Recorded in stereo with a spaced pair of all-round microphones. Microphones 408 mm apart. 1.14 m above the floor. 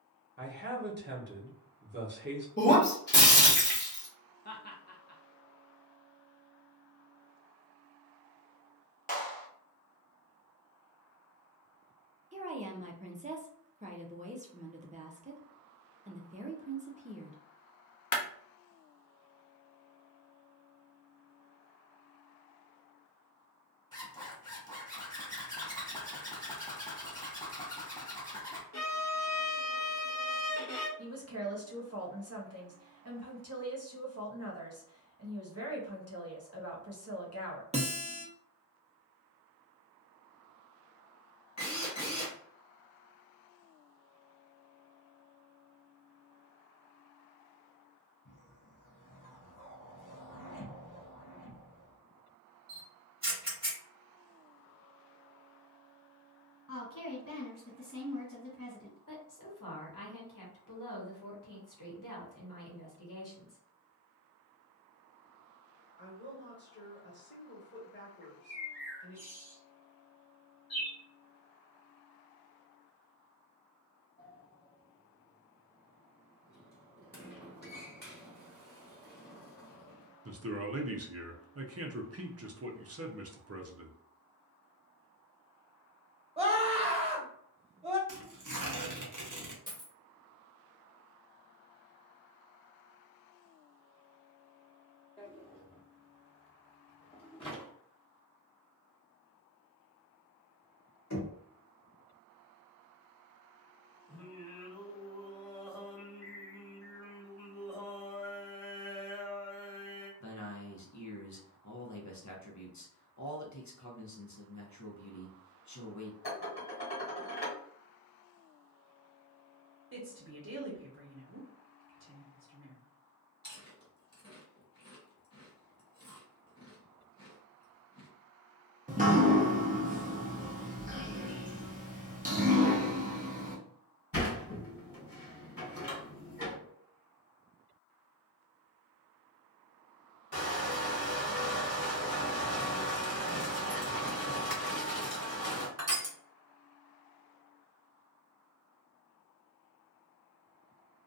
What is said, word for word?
I have attempted, thus haste. Whoops! Here I am, my princess, cried a voice from under the basket, and the fairy prince appeared. He was careless to a fault in some things, and punctilious to a fault in others, and he was very punctilious about Priscilla Gower. All carried banners with the same words of the president. But so far, I had kept below the fourteenth Street belt in my investigations. I will not stir a single foot backwards. And it... As there are ladies here, I can't repeat just what you said, Mister President. Ears, all thy best attributes, all that takes cognizance of natural beauty, shall await. It's to be a daily paper, you know, continued Mister Mayor.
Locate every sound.
0.4 s a man speaking: 30° right (ahead or behind), 0.9 m
2.6 s breaking glass: 30° left (ahead or behind), 1.0 m
4.5 s laughter: 25° left (ahead or behind), 0.6 m
9.1 s a clap: 20° left (ahead or behind), 0.9 m
12.3 s a woman speaking: 20° right (ahead or behind), 0.5 m
18.1 s a clap: 50° left (ahead or behind), 0.5 m
23.9 s a zipper: 10° left (ahead or behind), 1.4 m
28.7 s a violin: 45° left (ahead or behind), 0.6 m
31.0 s a woman speaking: 40° right (ahead or behind), 0.9 m
37.7 s a guitar: 15° right (ahead or behind), 0.5 m
41.6 s a drill: 40° left (ahead or behind), 1.3 m
48.2 s a whoosh: 55° left (ahead or behind), 0.6 m
52.7 s a camera shutter: 30° right (ahead or behind), 1.2 m
56.7 s a woman speaking: 35° left (ahead or behind), 1.5 m
59.1 s a woman speaking: 55° left (ahead or behind), 1.0 m
66.0 s a woman speaking: 30° left (ahead or behind), 1.1 m
68.2 s a bird: 5° right (ahead or behind), 1.0 m
70.7 s a bird: 65° left (ahead or behind), 0.7 m
74.2 s a sliding door: 25° left (ahead or behind), 1.0 m
80.2 s a man speaking: 40° right (ahead or behind), 0.5 m
86.4 s a scream: 15° right (ahead or behind), 1.0 m
88.1 s tearing paper: 55° right (ahead or behind), 0.7 m
89.7 s a dropped coin: 10° right (ahead or behind), 0.9 m
95.2 s a drawer: 15° left (ahead or behind), 0.9 m
101.1 s knocking: 50° left (ahead or behind), 1.0 m
104.1 s singing: 5° left (ahead or behind), 1.1 m
110.2 s a man speaking: 45° left (ahead or behind), 0.7 m
116.2 s dishes clattering: 85° left, 0.9 m
119.9 s a woman speaking: 30° right (ahead or behind), 0.9 m
123.4 s chewing: 35° left (ahead or behind), 1.5 m
128.9 s dripping: 20° right (ahead or behind), 0.6 m
134.1 s a sliding door: 50° left (ahead or behind), 1.4 m
140.3 s crushing: 60° left (ahead or behind), 1.1 m
145.8 s crushing: 40° right (ahead or behind), 0.8 m